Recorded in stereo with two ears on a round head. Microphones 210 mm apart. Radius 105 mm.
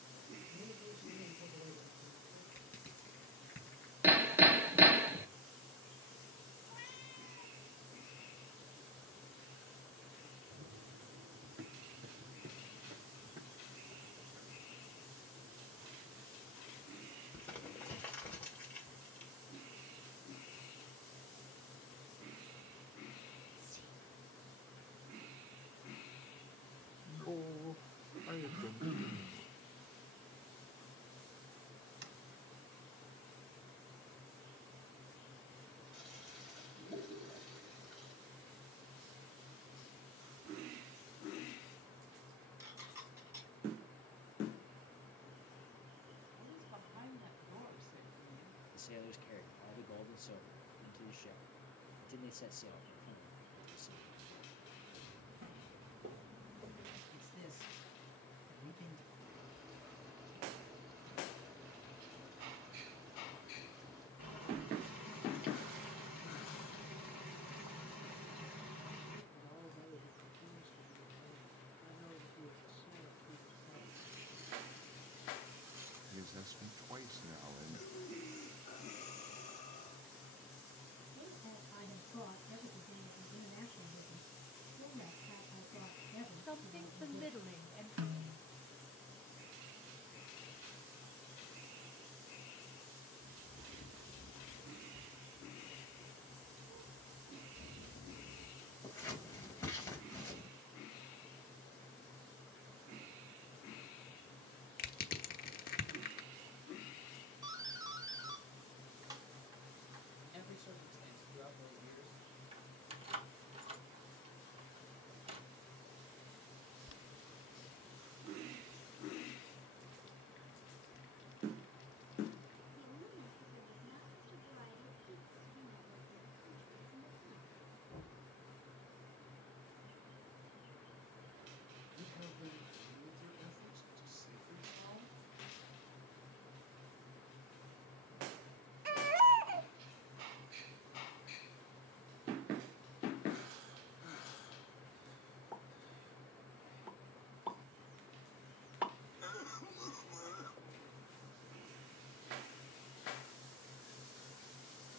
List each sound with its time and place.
0.5 s a man speaking: 25° right (ahead or behind), 2.5 m
2.5 s crushing: 10° left (ahead or behind), 4 m
4.0 s hammering: 10° right (ahead or behind), 0.8 m
6.7 s a cat meowing: 50° left (ahead or behind), 1.0 m
10.5 s running footsteps: 50° right (ahead or behind), 1.1 m; by 17.2 s centre (ahead or behind), 3.5 m
17.3 s crumpling: 5° left (ahead or behind), 2 m
23.6 s whispering: 15° right (ahead or behind), 4.5 m
27.1 s a man speaking: 5° left (ahead or behind), 0.6 m
28.4 s throat clearing: 25° right (ahead or behind), 1.4 m
32.0 s a sliding door: 45° right (ahead or behind), 1.0 m
35.9 s a toilet flushing: centre (ahead or behind), 4 m
42.6 s dishes clattering: 10° right (ahead or behind), 2 m
46.4 s a woman speaking: 20° right (ahead or behind), 4 m
48.7 s a man speaking: 35° left (ahead or behind), 0.9 m
54.9 s footsteps: 45° right (ahead or behind), 2.0 m; by 57.0 s centre (ahead or behind), 1.0 m
57.1 s a man speaking: 5° left (ahead or behind), 6 m
59.2 s boiling: 15° right (ahead or behind), 4 m
64.2 s boiling: 5° right (ahead or behind), 5 m
69.3 s a man speaking: 5° left (ahead or behind), 4 m
73.9 s tearing paper: 10° right (ahead or behind), 1.9 m
76.1 s a man speaking: 15° right (ahead or behind), 0.6 m
77.7 s breathing: 30° left (ahead or behind), 1.2 m
81.2 s a woman speaking: 5° left (ahead or behind), 4.5 m
86.5 s a woman speaking: centre (ahead or behind), 1.2 m
88.0 s a snare drum: 60° right (ahead or behind), 1.3 m
93.2 s a bird: 25° right (ahead or behind), 3.5 m
98.8 s scissors: 10° left (ahead or behind), 4 m
104.8 s crushing: 40° left (ahead or behind), 1.1 m
107.4 s a doorbell: 15° right (ahead or behind), 1.5 m
110.2 s a man speaking: centre (ahead or behind), 3.5 m
112.5 s keys jangling: 25° right (ahead or behind), 1.3 m
116.9 s boiling: 55° left (ahead or behind), 0.8 m
122.8 s a woman speaking: 20° right (ahead or behind), 6.5 m
127.9 s knocking: 15° right (ahead or behind), 5 m
131.9 s a man speaking: 40° right (ahead or behind), 2 m
138.8 s a baby crying: 40° right (ahead or behind), 0.9 m
145.5 s a pop: 5° right (ahead or behind), 1.3 m
149.2 s a cough: 10° left (ahead or behind), 1.2 m